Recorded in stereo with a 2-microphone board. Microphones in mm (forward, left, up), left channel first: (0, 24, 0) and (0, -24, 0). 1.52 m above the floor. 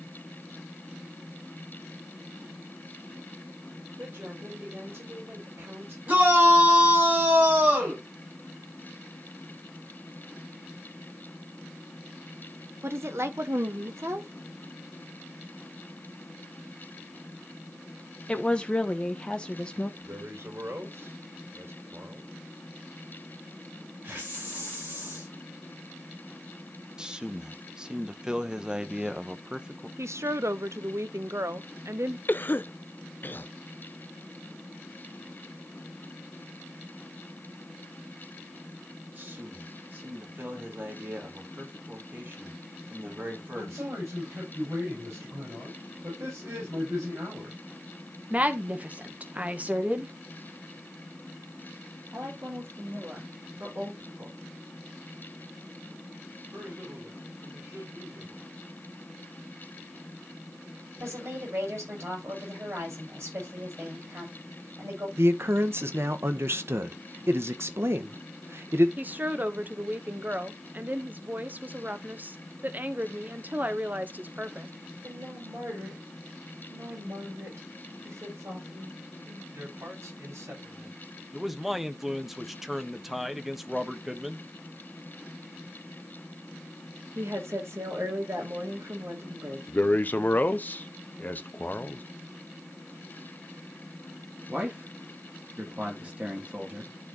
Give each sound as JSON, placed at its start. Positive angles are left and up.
{"t": 4.0, "sound": "a woman speaking", "side_deg": -55, "distance_m": 5.5}
{"t": 6.1, "sound": "a shout", "side_deg": -40, "distance_m": 7.0}
{"t": 12.8, "sound": "a woman speaking", "side_deg": -65, "distance_m": 0.9}
{"t": 18.3, "sound": "a woman speaking", "side_deg": 20, "distance_m": 1.1}
{"t": 20.0, "sound": "a man speaking", "side_deg": -60, "distance_m": 2.0}
{"t": 24.0, "sound": "a hiss", "side_deg": -45, "distance_m": 7.5}
{"t": 27.0, "sound": "a man speaking", "side_deg": -15, "distance_m": 0.8}
{"t": 30.0, "sound": "a woman speaking", "side_deg": -70, "distance_m": 0.6}
{"t": 32.3, "sound": "a cough", "side_deg": 40, "distance_m": 0.6}
{"t": 39.1, "sound": "a man speaking", "side_deg": -40, "distance_m": 4.0}
{"t": 43.5, "sound": "a man speaking", "side_deg": -70, "distance_m": 6.0}
{"t": 48.3, "sound": "a woman speaking", "side_deg": -30, "distance_m": 1.2}
{"t": 52.1, "sound": "a woman speaking", "side_deg": -60, "distance_m": 4.0}
{"t": 56.5, "sound": "a man speaking", "side_deg": -50, "distance_m": 5.5}
{"t": 61.0, "sound": "a woman speaking", "side_deg": -65, "distance_m": 7.0}
{"t": 65.2, "sound": "a man speaking", "side_deg": -60, "distance_m": 1.1}
{"t": 69.0, "sound": "a woman speaking", "side_deg": -35, "distance_m": 0.9}
{"t": 75.0, "sound": "a woman speaking", "side_deg": -60, "distance_m": 7.0}
{"t": 79.5, "sound": "a man speaking", "side_deg": -75, "distance_m": 5.0}
{"t": 81.3, "sound": "a man speaking", "side_deg": -5, "distance_m": 1.0}
{"t": 87.2, "sound": "a woman speaking", "side_deg": -65, "distance_m": 3.0}
{"t": 89.7, "sound": "a man speaking", "side_deg": 35, "distance_m": 0.9}
{"t": 94.5, "sound": "a man speaking", "side_deg": -30, "distance_m": 2.5}